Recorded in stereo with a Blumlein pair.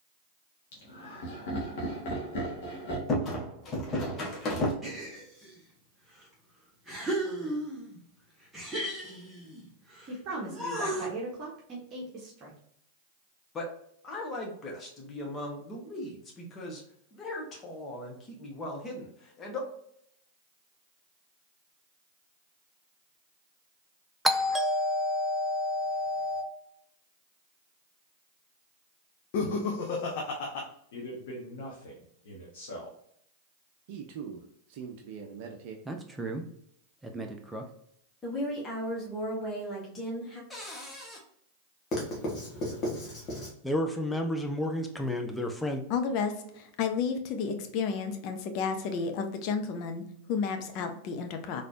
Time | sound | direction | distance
0.7 | laughter | 55° left | 1.4 m
3.1 | a rattle | 30° left | 1.4 m
4.8 | a gasp | straight ahead | 1.7 m
10.1 | a woman speaking | 30° right | 1.3 m
13.6 | a man speaking | 25° left | 1.3 m
24.2 | a doorbell | straight ahead | 0.8 m
29.3 | laughter | 50° left | 0.7 m
30.9 | a man speaking | 55° left | 1.1 m
33.9 | a man speaking | 50° right | 0.6 m
35.9 | a man speaking | 10° right | 0.6 m
38.2 | a woman speaking | 20° left | 1.4 m
40.5 | a cupboard door | 10° left | 1.2 m
41.9 | writing | 30° left | 1.5 m
43.6 | a man speaking | 5° left | 0.7 m
45.9 | a woman speaking | 45° left | 0.6 m